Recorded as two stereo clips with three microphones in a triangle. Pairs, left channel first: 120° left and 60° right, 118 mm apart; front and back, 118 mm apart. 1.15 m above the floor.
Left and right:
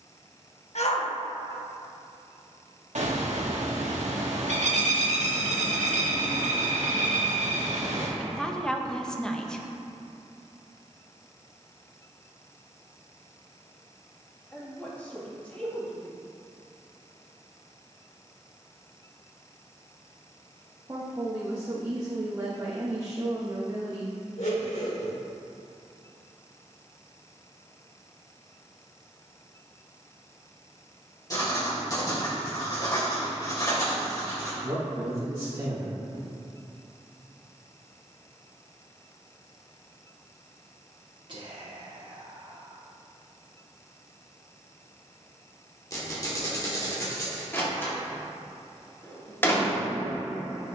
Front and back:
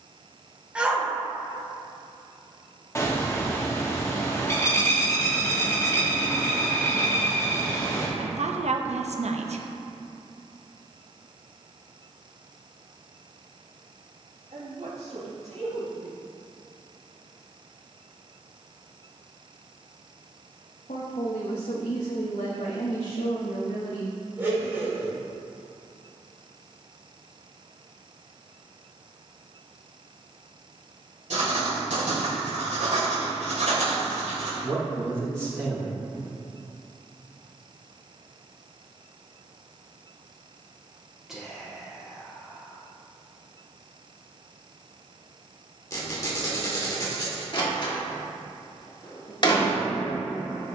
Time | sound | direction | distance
0.8 | a shout | 100° left | 1.2 m
3.0 | a bird | 65° right | 1.5 m
8.2 | a woman speaking | 160° right | 0.7 m
14.5 | a woman speaking | 165° right | 2.5 m
20.9 | a woman speaking | 5° left | 1.0 m
24.4 | a blender | 110° left | 2 m
31.3 | writing | 175° left | 2.5 m
34.6 | a man speaking | 115° right | 2.0 m
41.3 | whispering | 95° right | 0.9 m
45.9 | a squeak | 60° left | 2 m
47.5 | a door slam | 50° left | 1.9 m